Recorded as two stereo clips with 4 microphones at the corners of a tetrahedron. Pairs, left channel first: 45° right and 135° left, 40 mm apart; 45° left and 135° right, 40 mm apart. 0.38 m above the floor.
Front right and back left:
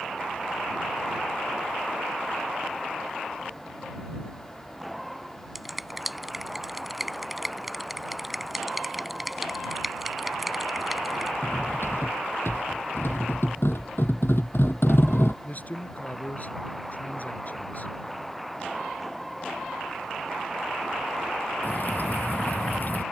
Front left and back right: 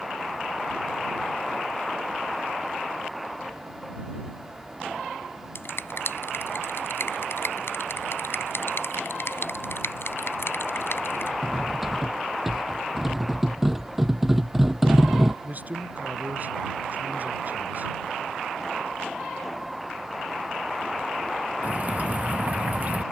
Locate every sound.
5.5 s a finger snap: 50° left
11.4 s cutlery clinking: 50° right
15.4 s a man speaking: 90° right
21.6 s dripping: 80° right